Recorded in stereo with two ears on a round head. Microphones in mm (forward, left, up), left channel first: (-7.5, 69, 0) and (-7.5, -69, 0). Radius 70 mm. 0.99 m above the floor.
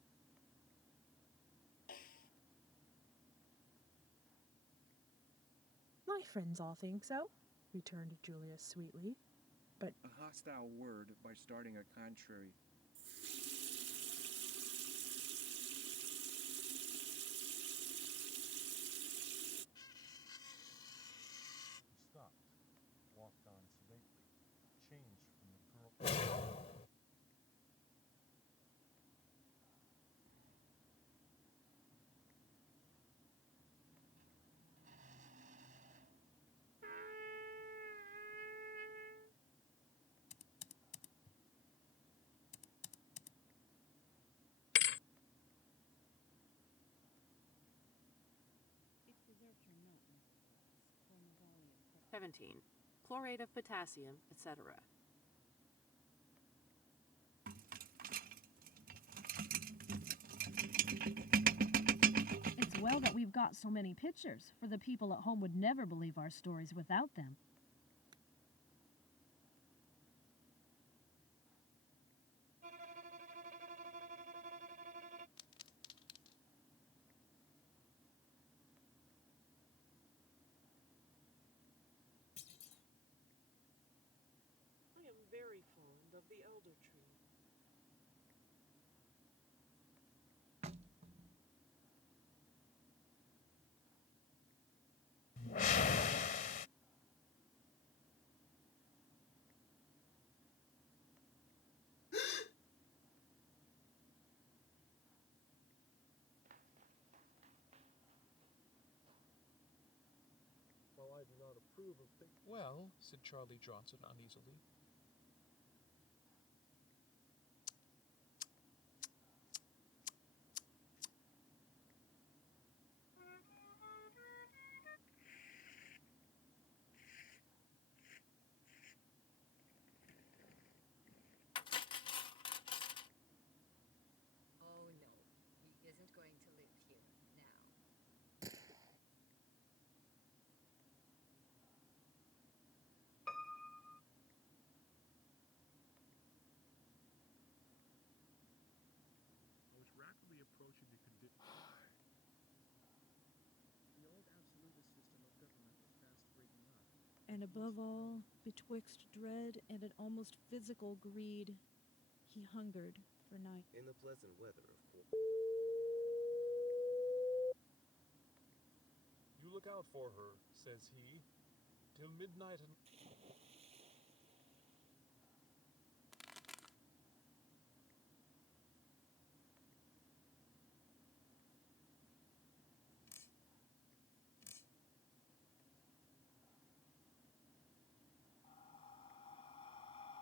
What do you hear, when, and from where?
1.9 s a snare drum: 65° left (ahead or behind)
6.1 s a woman speaking: 25° right (ahead or behind)
10.0 s a man speaking: 65° right (ahead or behind)
12.9 s a running tap: 85° right
19.8 s cutlery clinking: 25° left (ahead or behind)
21.9 s a man speaking: 5° left (ahead or behind)
26.0 s a whoosh: 40° left (ahead or behind)
30.3 s a sliding door: 55° right (ahead or behind)
36.8 s a trumpet: 55° right (ahead or behind)
40.3 s typing on a keyboard: 50° left (ahead or behind)
44.8 s a thud: 80° left
49.1 s a woman speaking: 45° left (ahead or behind)
52.1 s a woman speaking: 15° left (ahead or behind)
57.5 s a rattle: 60° right (ahead or behind)
62.6 s a woman speaking: 55° left (ahead or behind)
68.1 s crushing: 30° right (ahead or behind)
72.6 s a violin: 55° right (ahead or behind)
75.4 s a pop: 35° left (ahead or behind)
82.4 s a clunk: 50° left (ahead or behind)
85.0 s a woman speaking: 55° right (ahead or behind)
90.6 s knocking: 40° right (ahead or behind)
95.4 s a whoosh: 55° left (ahead or behind)
102.1 s a gasp: 75° left (ahead or behind)
106.5 s footsteps: 55° right (ahead or behind); by 109.3 s 35° right (ahead or behind)
111.0 s a man speaking: 25° left (ahead or behind)
112.4 s a woman speaking: 35° left (ahead or behind)
117.7 s ticking: 55° left (ahead or behind)
123.2 s a flute: 65° left (ahead or behind)
125.1 s tearing paper: 55° left (ahead or behind)
131.6 s cutlery clinking: 30° left (ahead or behind)
134.6 s a woman speaking: 75° right (ahead or behind)
138.4 s a gunshot: 20° right (ahead or behind)
143.3 s a piano: 5° left (ahead or behind)
149.7 s a man speaking: 80° left
151.4 s whispering: 25° left (ahead or behind)
153.9 s a man speaking: 20° left (ahead or behind)
157.3 s a woman speaking: 40° left (ahead or behind)
163.7 s a man speaking: 80° right
165.1 s an alarm: 10° left (ahead or behind)
169.4 s a man speaking: 30° right (ahead or behind)
172.8 s a splash: 40° right (ahead or behind)
176.1 s a pop: centre (ahead or behind)
183.1 s dripping: 15° left (ahead or behind)
188.4 s breathing: 35° left (ahead or behind)